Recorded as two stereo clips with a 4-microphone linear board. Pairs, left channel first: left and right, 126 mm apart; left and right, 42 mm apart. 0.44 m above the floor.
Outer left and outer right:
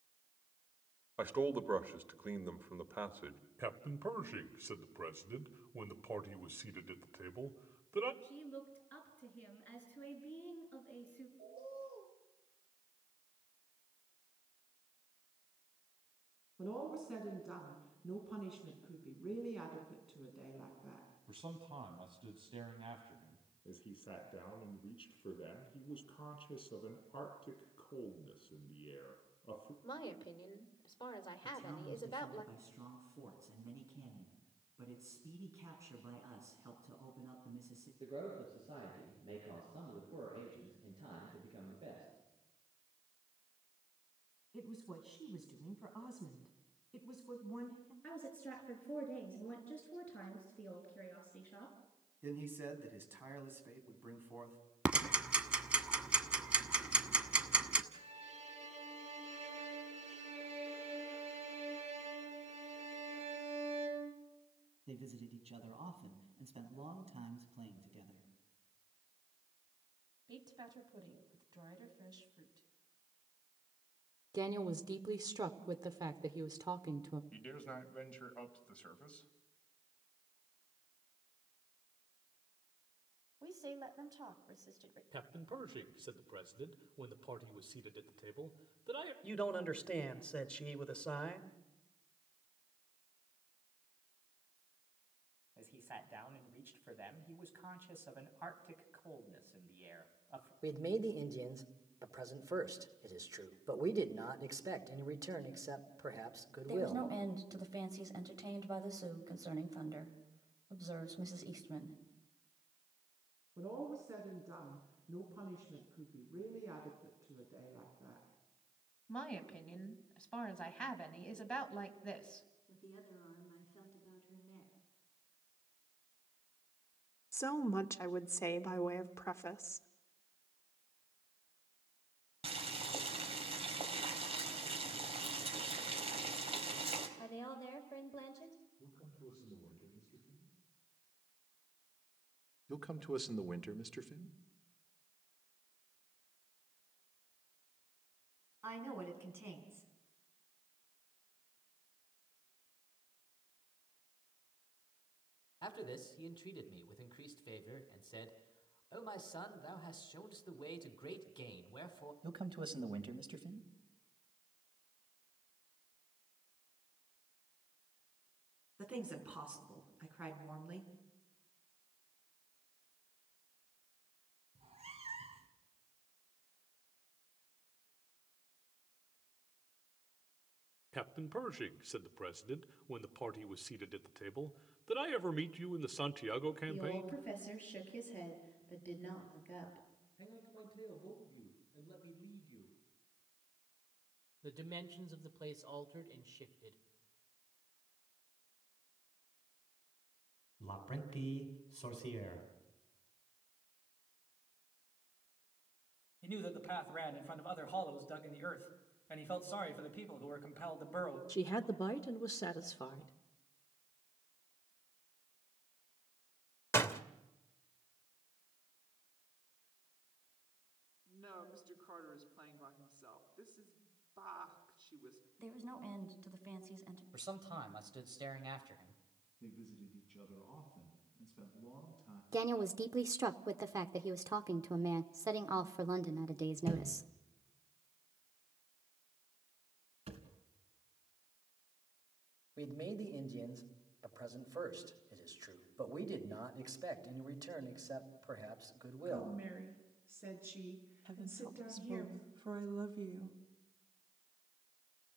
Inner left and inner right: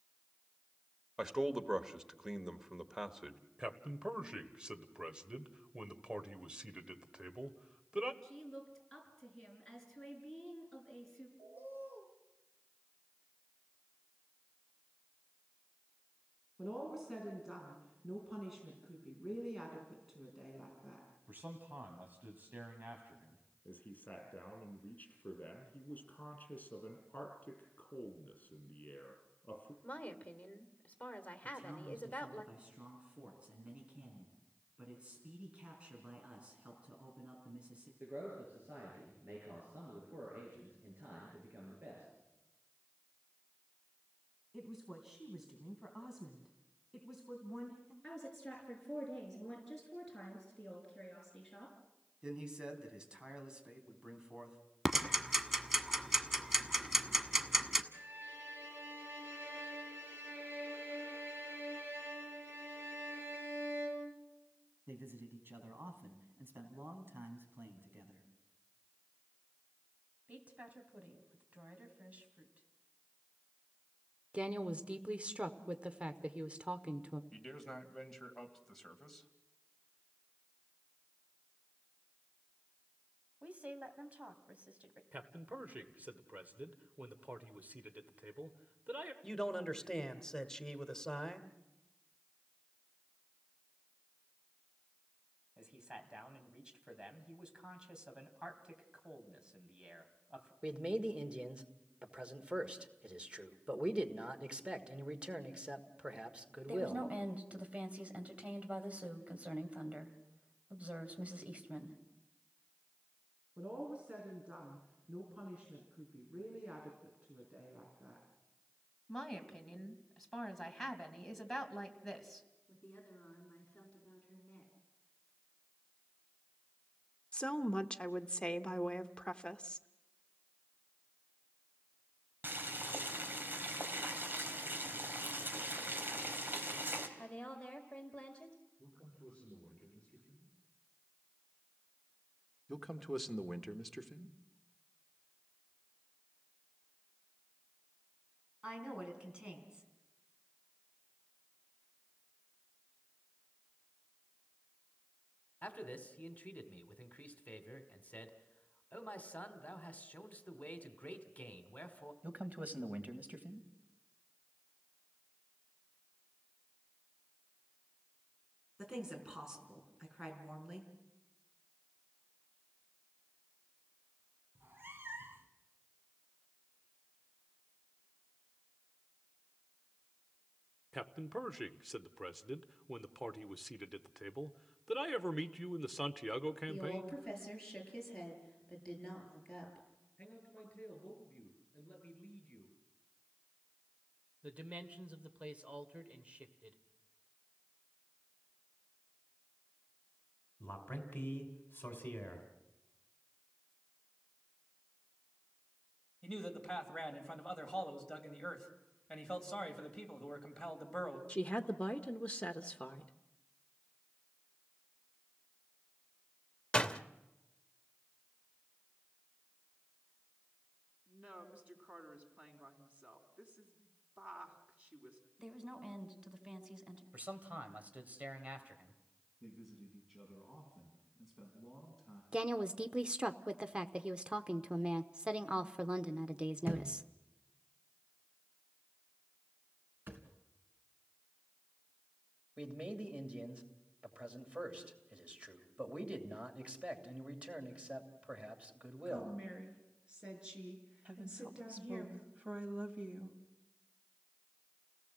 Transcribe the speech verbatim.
I stole the brushes to clean them from the passage. Captain Pershing, said the president, when the party was seated at the table, that I... She looked up to him as to a being of a super... When all was said and done, no punishment could be really adequate to a day like that. For some time I stood staring after him. As he sat down and reached for them, he was conscious of an arctic coldness in the air. My opinion, as far as I have any, is about like... by strong forts and many cannon, but its speedy capture by us helped to open up the Mississippi. The growth of society may cause some of the poorer agents in time to become the best. It was what she was doing for Osmond. It was what one... I was at Stratford four days and went just four times to the old curiosity shop. Then he said that his tireless fate would bring forth... They visited each other often and spent long times playing together. Baked batter pudding with dried or fresh fruit. Daniel was deeply struck with the fact that he was talking to him. He dares not venture up to the surface. We say let them talk, persisted Rick. Captain Pershing, said the president, when the party was seated at the table, that I... You don't understand, said she with a sigh. As he sat down and reached for them, he was conscious of an arctic coldness in the air. We had made the Indians a present first, it is true, but we did not expect any return except, perhaps, goodwill. There was no end to the fancies entertained by the Sioux concerning thunder, observes Missus Eastman. When all was said and done, no punishment could be really adequate to a day like that. My opinion, as far as I have any, is about like this. With the other arm, I felt about her neck. So much I would say by way of preface. Are they all there, friend Blanchett? You'll come to us in the winter, Mister Finn? You'll come to us in the winter, Mister Finn? I know what it contains. After this, he entreated me with increased favor, and said, O my son, thou hast shown us the way to great gain, wherefore... You'll come to us in the winter, Mister Finn? The thing's impossible, I cried warmly. Captain Pershing, said the president, when the party was seated at the table, did I ever meet you in the Santiago campaign? The old professor shook his head, but did not look up. Hang on to my tail, both of you, and let me lead you. The dimensions of the place altered and shifted. L'apprenti sorcière. He knew that the path ran in front of other hollows dug in the earth, and he felt sorry for the people who were compelled to burrow. She had the bite and was satisfied. No, Mister Carter is playing by himself. This is Bach, she whispered. There was no end to the fancies and... For some time I stood staring after him. They visited each other often and spent long time... Daniel was deeply struck with the fact that he was talking to a man setting off for London at a day's notice. We had made the Indians a present first, it is true, but we did not expect any return except, perhaps, goodwill. Come, Mary, said she, and sit down here, for I love you.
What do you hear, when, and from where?
1.2 s a man speaking: 15° right (ahead or behind), 1.2 m
3.6 s a man speaking: 20° right (ahead or behind), 1.5 m
8.2 s a woman speaking: 10° left (ahead or behind), 6 m
11.4 s a bird: 45° right (ahead or behind), 5 m
16.6 s a woman speaking: 5° right (ahead or behind), 5 m
21.3 s a man speaking: 45° right (ahead or behind), 2.5 m
23.6 s a man speaking: 45° left (ahead or behind), 5 m
29.8 s a woman speaking: 40° left (ahead or behind), 1.8 m
31.4 s a man speaking: 25° right (ahead or behind), 4.5 m
38.0 s a man speaking: 45° right (ahead or behind), 7.5 m
44.5 s a woman speaking: centre (ahead or behind), 3 m
48.0 s a woman speaking: 10° left (ahead or behind), 5.5 m
52.2 s a man speaking: 15° right (ahead or behind), 4 m
54.9 s ticking: 10° right (ahead or behind), 1.3 m
57.9 s a violin: 55° right (ahead or behind), 8 m
64.9 s a man speaking: 60° right (ahead or behind), 3.5 m
70.3 s a woman speaking: 35° right (ahead or behind), 3.5 m
74.3 s a woman speaking: 30° right (ahead or behind), 0.9 m
77.3 s a man speaking: 10° left (ahead or behind), 2 m
83.4 s a woman speaking: 30° right (ahead or behind), 2.5 m
85.1 s a man speaking: 40° right (ahead or behind), 1.7 m
89.2 s a man speaking: 10° left (ahead or behind), 1.6 m
95.6 s a man speaking: 20° right (ahead or behind), 3 m
100.6 s a man speaking: 30° right (ahead or behind), 1.7 m
106.7 s a woman speaking: 30° right (ahead or behind), 3 m
113.6 s a woman speaking: 25° right (ahead or behind), 4.5 m
119.1 s a woman speaking: 5° left (ahead or behind), 2.5 m
122.7 s a woman speaking: 25° left (ahead or behind), 4.5 m
127.3 s a woman speaking: 20° left (ahead or behind), 0.8 m
132.4 s boiling: 50° right (ahead or behind), 3 m
137.2 s a woman speaking: 30° left (ahead or behind), 1.9 m
138.8 s a man speaking: 20° left (ahead or behind), 8.5 m
142.7 s a man speaking: centre (ahead or behind), 1.1 m
148.6 s a woman speaking: 20° right (ahead or behind), 5 m
155.6 s a man speaking: 40° left (ahead or behind), 1.7 m
162.2 s a man speaking: 45° right (ahead or behind), 2 m
168.8 s a woman speaking: 10° right (ahead or behind), 5.5 m
174.6 s a cat meowing: 60° right (ahead or behind), 2 m
180.9 s a man speaking: centre (ahead or behind), 0.8 m
186.7 s a woman speaking: 15° left (ahead or behind), 7.5 m
190.2 s a man speaking: 35° left (ahead or behind), 9 m
194.4 s a man speaking: 30° right (ahead or behind), 1.7 m
200.6 s a man speaking: 40° left (ahead or behind), 2.5 m
206.2 s a man speaking: 15° left (ahead or behind), 3 m
211.3 s a woman speaking: 25° left (ahead or behind), 0.9 m
216.7 s a door slam: 20° left (ahead or behind), 0.8 m
221.1 s a woman speaking: 35° right (ahead or behind), 3.5 m
225.4 s a woman speaking: 20° right (ahead or behind), 3 m
227.1 s a man speaking: 35° right (ahead or behind), 2.5 m
229.4 s a man speaking: 5° left (ahead or behind), 4.5 m
232.3 s a woman speaking: 25° right (ahead or behind), 0.8 m
236.7 s a thud: 55° right (ahead or behind), 3 m
242.6 s a man speaking: 30° right (ahead or behind), 2.5 m
249.1 s a woman speaking: 20° right (ahead or behind), 6.5 m
251.1 s a woman speaking: 40° right (ahead or behind), 2.5 m